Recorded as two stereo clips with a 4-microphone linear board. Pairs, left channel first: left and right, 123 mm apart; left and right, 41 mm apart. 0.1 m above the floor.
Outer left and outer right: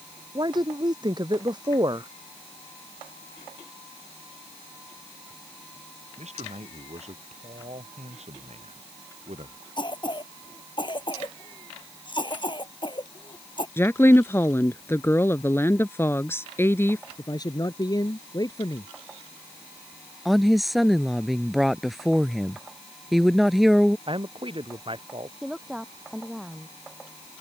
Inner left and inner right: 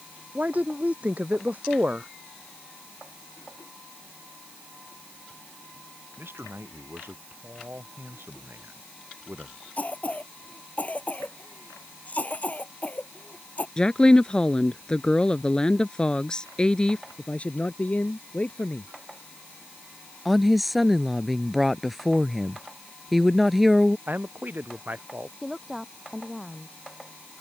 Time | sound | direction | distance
0.3 | a woman speaking | 35° right (ahead or behind) | ?
6.2 | a man speaking | 65° right (ahead or behind) | ?
9.8 | a cough | 40° left (ahead or behind) | ?
13.8 | a woman speaking | 20° left (ahead or behind) | ?
17.2 | a man speaking | 35° left (ahead or behind) | ?
20.2 | a woman speaking | centre (ahead or behind) | ?
24.1 | a man speaking | 45° right (ahead or behind) | ?
25.4 | a woman speaking | 5° right (ahead or behind) | ?